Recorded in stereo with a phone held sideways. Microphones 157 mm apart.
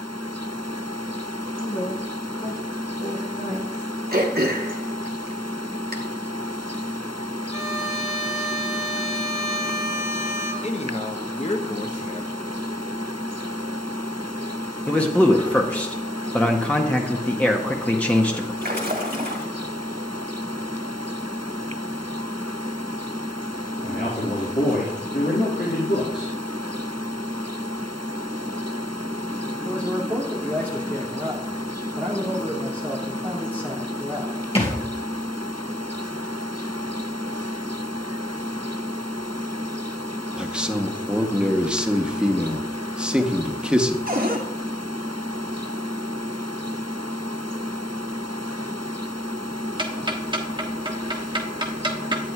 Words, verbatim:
Anyhow, we're going to have... It was blue at first, but on contact with the air quickly changed to... When Alfred was a boy, there were no printed books. There was a report that the ice was getting rough, but I went over it myself and found it sounded correct. Like some ordinary silly female sinking to kiss it.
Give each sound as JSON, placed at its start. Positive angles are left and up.
{"t": 1.6, "sound": "a woman speaking", "side_deg": 75, "distance_m": 3.0}
{"t": 4.1, "sound": "throat clearing", "side_deg": -80, "distance_m": 1.2}
{"t": 7.5, "sound": "a violin", "side_deg": 45, "distance_m": 2.5}
{"t": 10.6, "sound": "a man speaking", "side_deg": 45, "distance_m": 0.9}
{"t": 14.9, "sound": "a man speaking", "side_deg": 10, "distance_m": 0.7}
{"t": 18.6, "sound": "a splash", "side_deg": -80, "distance_m": 2.5}
{"t": 23.8, "sound": "a man speaking", "side_deg": 70, "distance_m": 1.7}
{"t": 29.6, "sound": "a man speaking", "side_deg": 10, "distance_m": 2.5}
{"t": 34.5, "sound": "a thud", "side_deg": 35, "distance_m": 2.5}
{"t": 40.4, "sound": "a man speaking", "side_deg": -5, "distance_m": 0.8}
{"t": 44.1, "sound": "a cupboard door", "side_deg": -65, "distance_m": 1.2}
{"t": 49.8, "sound": "ticking", "side_deg": -30, "distance_m": 1.1}